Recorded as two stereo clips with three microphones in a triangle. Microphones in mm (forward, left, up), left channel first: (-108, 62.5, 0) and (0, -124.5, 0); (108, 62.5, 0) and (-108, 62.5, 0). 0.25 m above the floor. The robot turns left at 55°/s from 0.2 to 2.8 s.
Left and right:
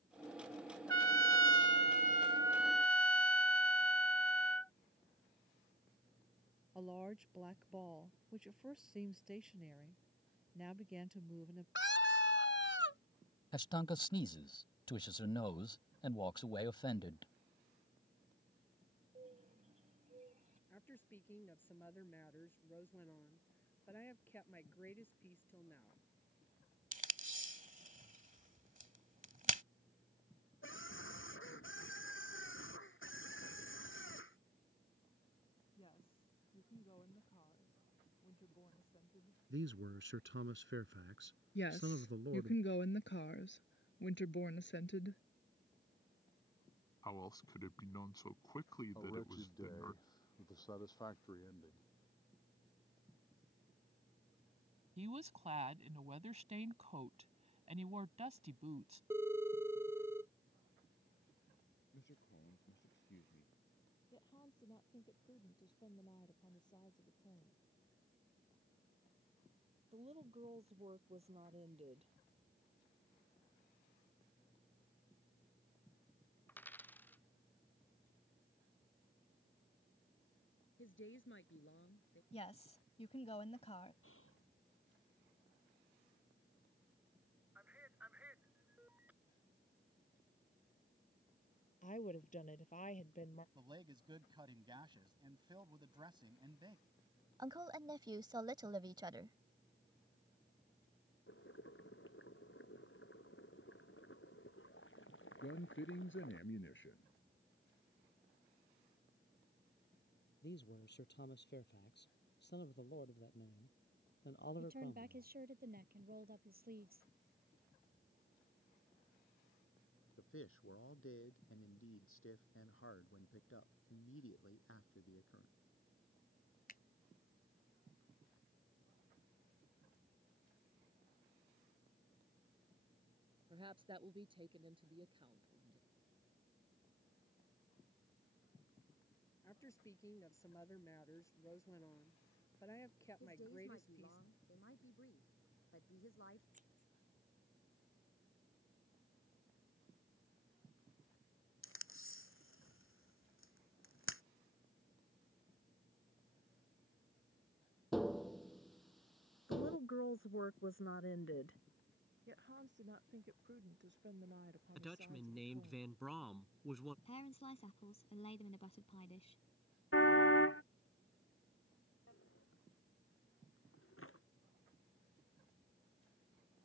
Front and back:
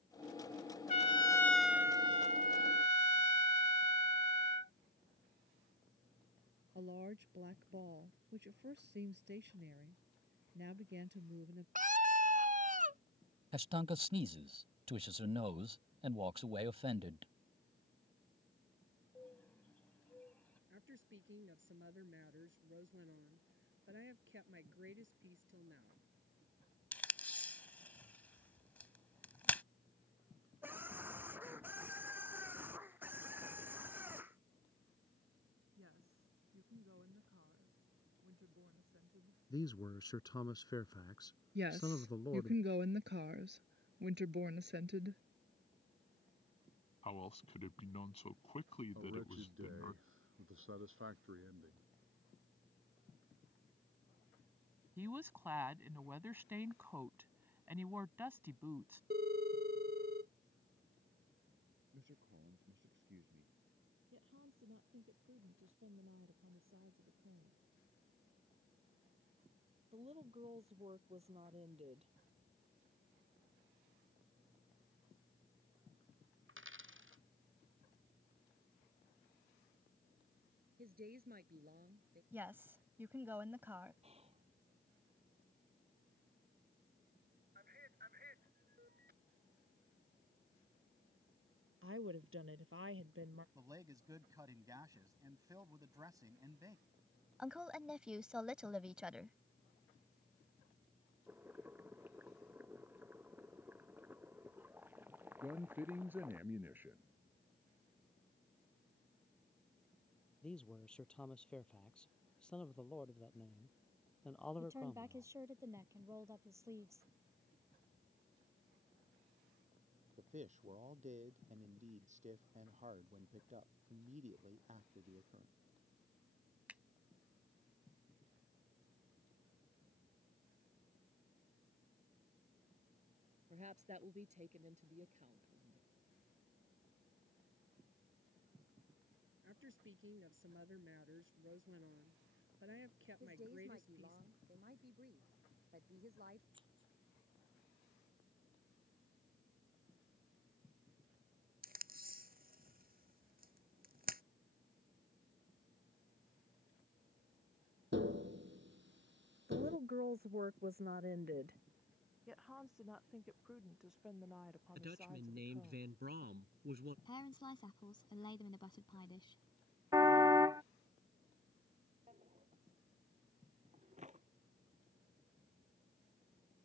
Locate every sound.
0.9 s a trumpet: 50° right; by 4.7 s 155° right
6.8 s a woman speaking: 145° right
11.8 s a scream: 130° left
13.5 s a man speaking: 160° left
19.1 s a bird: 80° right
20.7 s a woman speaking: 160° right
26.9 s tape being pulled: 80° right
30.6 s a scream: 100° left
35.8 s a woman speaking: 175° right
39.5 s a man speaking: 70° right
41.5 s a woman speaking: 145° left
47.0 s a man speaking: 55° left
49.0 s a man speaking: 170° right
55.0 s a woman speaking: 105° right
59.1 s a phone ringing: 140° right
61.9 s a man speaking: 150° left
64.1 s a woman speaking: 170° right
69.9 s a woman speaking: 120° right
76.5 s a dropped coin: 160° right
80.8 s a woman speaking: 135° left
82.3 s a woman speaking: 110° left
84.0 s whispering: 120° left
87.5 s a man speaking: 140° right
91.8 s a woman speaking: 175° left
93.5 s a man speaking: 115° right
97.4 s a woman speaking: 100° right
101.3 s boiling: 100° left
105.4 s a man speaking: 100° left
110.4 s a man speaking: 85° left
114.6 s a woman speaking: 105° right
120.2 s a man speaking: 125° left
126.7 s a finger snap: 100° left
133.5 s a woman speaking: 125° right
139.4 s a woman speaking: 165° right
143.2 s a woman speaking: 140° left
146.5 s scissors: 115° right
151.6 s tape being pulled: 135° left
157.9 s tapping: 150° right
159.5 s a woman speaking: 135° left
162.3 s a woman speaking: 95° right
164.8 s a man speaking: 150° right
167.1 s a woman speaking: 65° left
169.9 s a car horn: 105° left
172.1 s a drawer: 125° left